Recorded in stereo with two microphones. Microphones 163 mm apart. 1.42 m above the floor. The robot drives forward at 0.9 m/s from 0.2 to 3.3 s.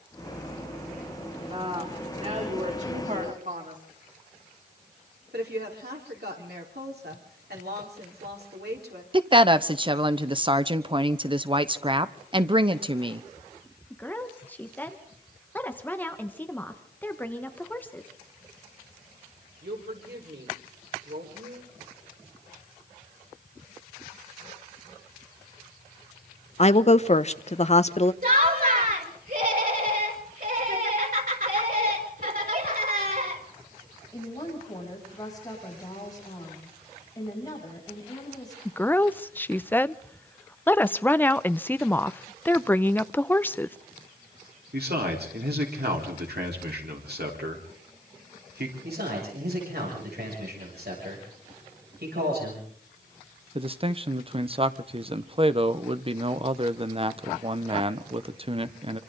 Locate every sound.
1.5 s a woman speaking: 35° right (ahead or behind), 4 m; by 3.8 s 55° right (ahead or behind), 3 m
5.3 s a woman speaking: 85° right, 4.5 m
9.1 s a woman speaking: 30° right (ahead or behind), 0.7 m
13.9 s a woman speaking: 10° left (ahead or behind), 1.4 m
19.6 s a woman speaking: 75° right (ahead or behind), 4.5 m
26.6 s a woman speaking: 45° left (ahead or behind), 0.8 m
28.2 s laughter: 60° right (ahead or behind), 5 m
34.1 s a woman speaking: 25° left (ahead or behind), 7.5 m
38.6 s a woman speaking: 10° left (ahead or behind), 0.6 m
44.7 s a man speaking: 80° right, 4 m
48.8 s a man speaking: 75° right (ahead or behind), 7 m
53.5 s a man speaking: 35° right (ahead or behind), 0.8 m